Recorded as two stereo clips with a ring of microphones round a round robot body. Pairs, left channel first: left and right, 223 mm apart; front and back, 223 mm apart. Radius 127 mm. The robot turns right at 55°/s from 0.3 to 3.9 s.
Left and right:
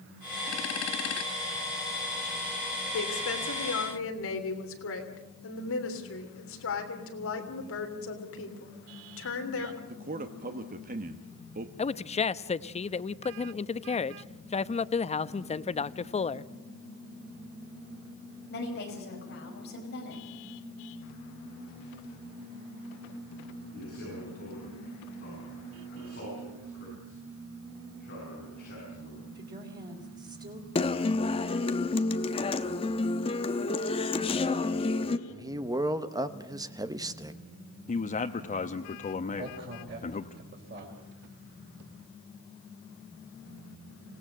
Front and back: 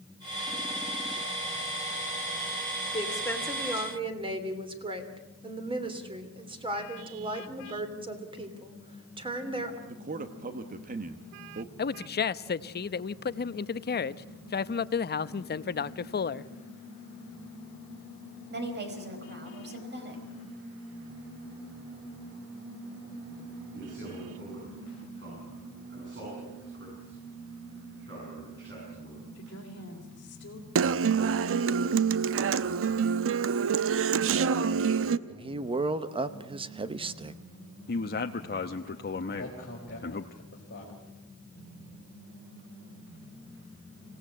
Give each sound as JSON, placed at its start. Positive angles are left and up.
{"t": 2.9, "sound": "a woman speaking", "azimuth_deg": 60, "distance_m": 3.0}
{"t": 9.9, "sound": "a man speaking", "azimuth_deg": -135, "distance_m": 1.1}
{"t": 11.8, "sound": "a man speaking", "azimuth_deg": 35, "distance_m": 0.7}
{"t": 18.5, "sound": "a woman speaking", "azimuth_deg": 140, "distance_m": 5.0}
{"t": 23.7, "sound": "a man speaking", "azimuth_deg": 145, "distance_m": 9.5}
{"t": 29.4, "sound": "a woman speaking", "azimuth_deg": -45, "distance_m": 3.5}
{"t": 30.8, "sound": "a guitar", "azimuth_deg": 155, "distance_m": 0.7}
{"t": 35.3, "sound": "a man speaking", "azimuth_deg": -145, "distance_m": 0.9}
{"t": 37.9, "sound": "a man speaking", "azimuth_deg": 40, "distance_m": 0.9}
{"t": 39.4, "sound": "a man speaking", "azimuth_deg": -50, "distance_m": 4.0}